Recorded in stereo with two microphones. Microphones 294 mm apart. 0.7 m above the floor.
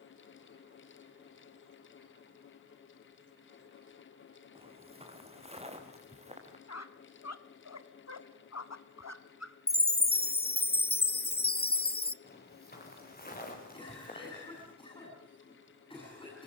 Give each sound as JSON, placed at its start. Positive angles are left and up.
{"t": 4.5, "sound": "footsteps", "side_deg": -20, "distance_m": 2.0}
{"t": 6.7, "sound": "a squeak", "side_deg": 60, "distance_m": 1.0}
{"t": 9.7, "sound": "a chime", "side_deg": 30, "distance_m": 0.8}
{"t": 12.2, "sound": "footsteps", "side_deg": 30, "distance_m": 5.0}
{"t": 13.7, "sound": "a cough", "side_deg": 20, "distance_m": 9.5}